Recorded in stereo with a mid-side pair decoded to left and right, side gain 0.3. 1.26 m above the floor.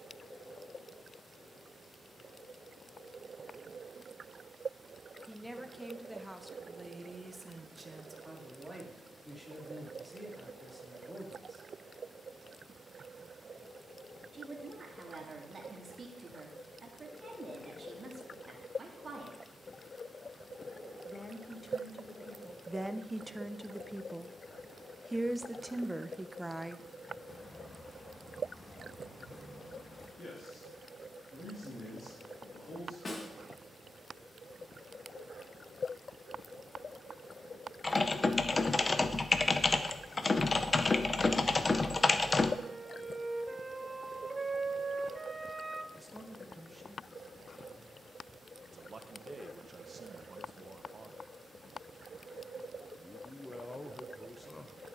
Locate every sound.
5.3 s a woman speaking: straight ahead, 0.9 m
6.6 s a woman speaking: 30° right, 1.3 m
8.2 s a man speaking: 5° left, 2.5 m
14.3 s a woman speaking: 45° right, 2 m
21.1 s a woman speaking: 30° left, 1.2 m
22.7 s a woman speaking: 10° right, 0.6 m
27.3 s footsteps: 30° left, 4 m
30.2 s a man speaking: 60° left, 1.9 m
33.0 s a snare drum: 40° left, 2 m
37.8 s typing on a keyboard: 40° left, 0.6 m
42.6 s a flute: 30° right, 0.9 m
46.0 s a man speaking: 5° left, 1.5 m
48.6 s a man speaking: 50° right, 0.8 m
53.0 s a man speaking: 25° left, 0.6 m